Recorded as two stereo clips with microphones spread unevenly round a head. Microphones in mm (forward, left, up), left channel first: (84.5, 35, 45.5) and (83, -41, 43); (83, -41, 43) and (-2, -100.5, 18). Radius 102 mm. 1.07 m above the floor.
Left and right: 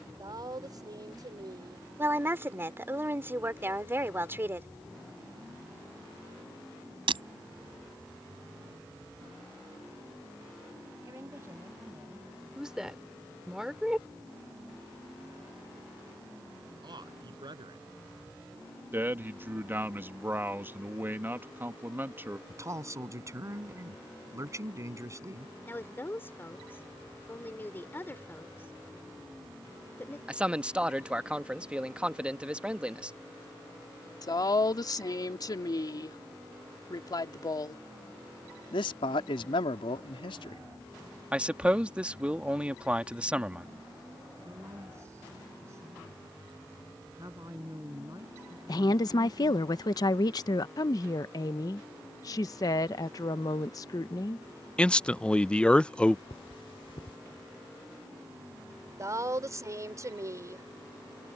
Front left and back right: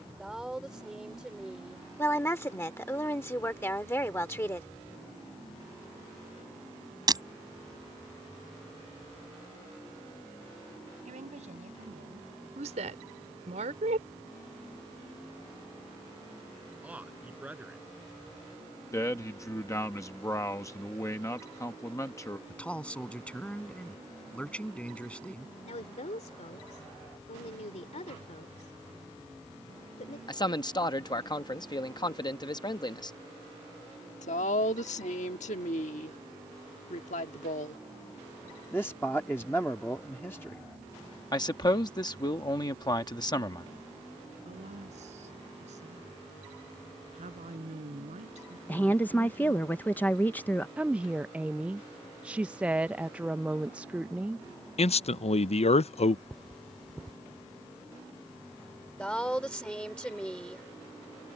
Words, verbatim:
It's all the same to me. Well, I must admit, the Ullerans who work there are very well treated. Who's that? Margaret? Ah, ye brethren. Instead, he drew down his brows in a way not complimentary. The tall soldier turned and, lurching dangerously. Now if those folks only knew the other folks... I summoned Stoddard to our conference, feeling confident of his friendliness. It's all the same to me, replied the bull. This spot is memorable in history. I suppose this will only apply to the summer month. The hand is my feeler with which I reach through. Come here, Amy, she said after a moment's scrutiny. Instantly, the earth opened. It's all the same to me.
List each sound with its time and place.
0.2 s a woman speaking: 60° right
2.0 s a woman speaking: 30° right
7.1 s breaking glass: 95° right
11.1 s a woman speaking: 165° right
12.6 s a woman speaking: straight behind
16.8 s a man speaking: 70° right
18.9 s a man speaking: 30° right
22.5 s a man speaking: 40° right
25.6 s a woman speaking: 25° left
30.3 s a man speaking: 15° right
34.2 s a woman speaking: 55° left
38.7 s a man speaking: 115° left
41.3 s a man speaking: 15° right
44.5 s a woman speaking: 165° right
48.7 s a woman speaking: 120° left
50.8 s a woman speaking: 140° left
54.8 s a man speaking: 10° left
56.3 s cutlery clinking: 120° left
59.0 s a woman speaking: 45° right